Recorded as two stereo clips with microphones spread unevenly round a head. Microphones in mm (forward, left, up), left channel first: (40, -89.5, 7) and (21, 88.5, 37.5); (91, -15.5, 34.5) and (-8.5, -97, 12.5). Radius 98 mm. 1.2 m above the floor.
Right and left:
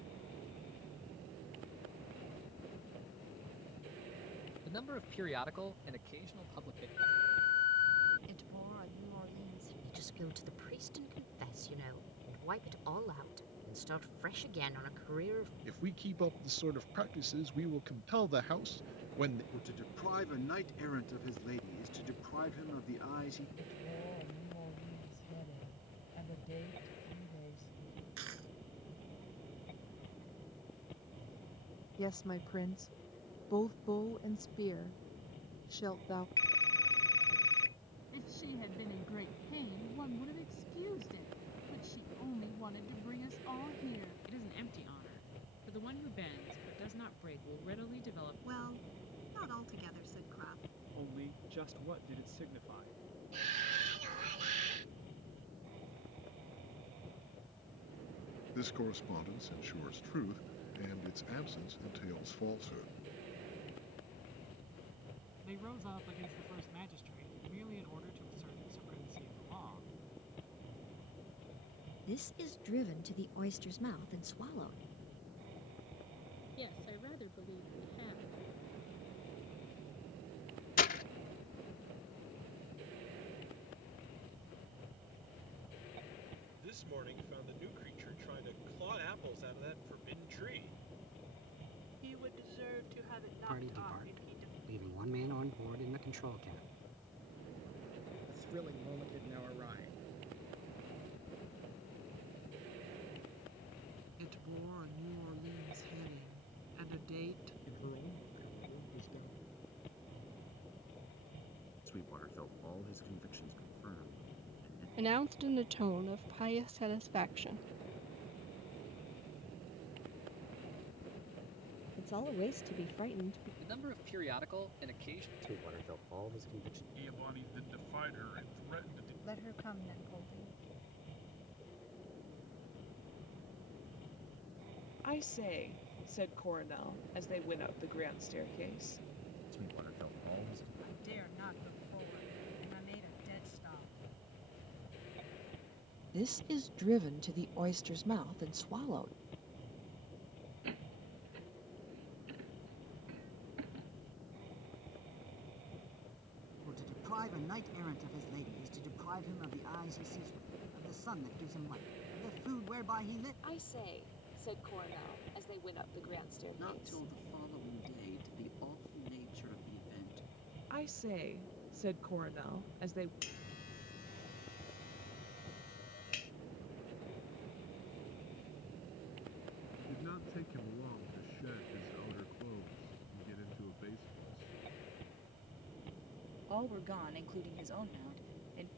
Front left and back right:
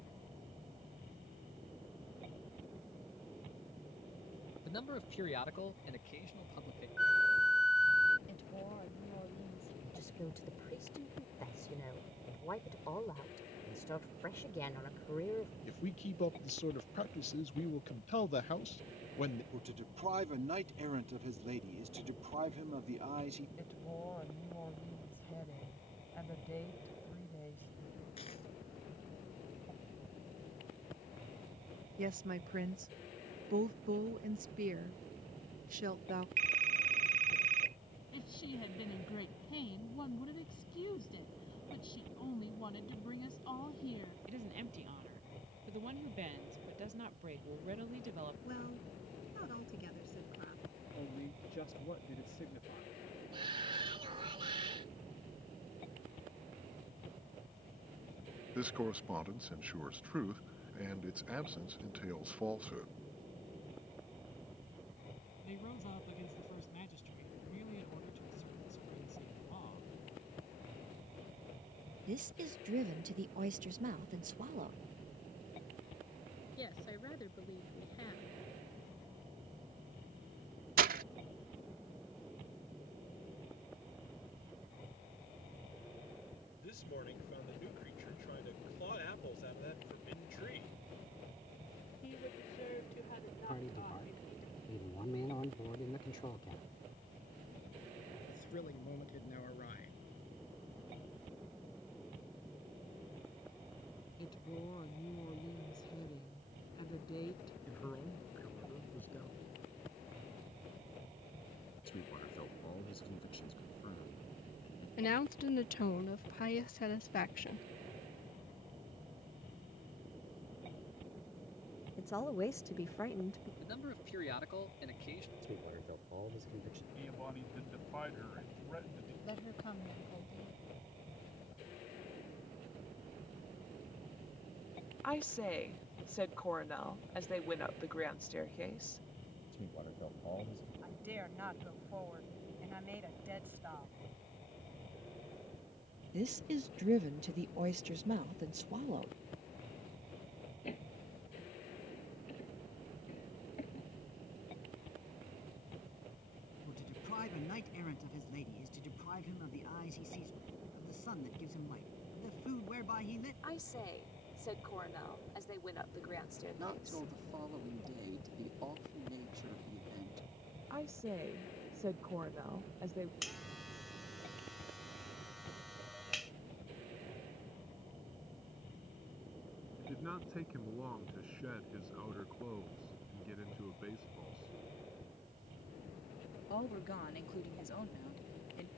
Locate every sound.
4.7 s a man speaking: 20° right; by 6.9 s 30° left
7.0 s a flute: 45° right
8.3 s a woman speaking: 100° left
9.8 s a woman speaking: 115° left
15.7 s a man speaking: 75° left
19.5 s a man speaking: 105° right
23.6 s a woman speaking: 35° right
28.2 s a dropped coin: 100° left
32.0 s a woman speaking: 155° right
36.4 s a phone ringing: 160° right
38.1 s a woman speaking: 10° right
44.3 s a woman speaking: 115° right
48.4 s a woman speaking: 85° left
51.0 s a man speaking: 85° left
53.3 s a shout: 155° left
58.5 s a man speaking: 60° right
65.4 s a man speaking: 15° left
72.1 s a woman speaking: 120° right
76.6 s a woman speaking: 20° right
80.8 s breaking glass: 140° right
86.6 s a man speaking: 65° left
92.0 s a woman speaking: 90° left
93.5 s a man speaking: 110° left
98.3 s a man speaking: 25° left
104.2 s a woman speaking: 110° left
107.7 s a man speaking: 35° right
111.9 s a man speaking: 5° right
115.0 s a woman speaking: 35° left
122.0 s a woman speaking: 30° right
123.6 s a man speaking: 50° left
125.4 s a man speaking: 170° left
127.0 s a man speaking: 125° left
129.2 s a woman speaking: 5° right
135.0 s a woman speaking: 40° right
139.5 s a man speaking: 100° left
140.8 s a woman speaking: 65° right
146.1 s a woman speaking: 165° left
150.6 s a door slam: 100° left
156.7 s a man speaking: 25° left
163.4 s a woman speaking: 20° right
166.6 s a woman speaking: 80° right
170.7 s a woman speaking: 145° left
173.2 s a buzzer: 45° right
179.8 s a man speaking: 55° right
186.5 s a woman speaking: 45° left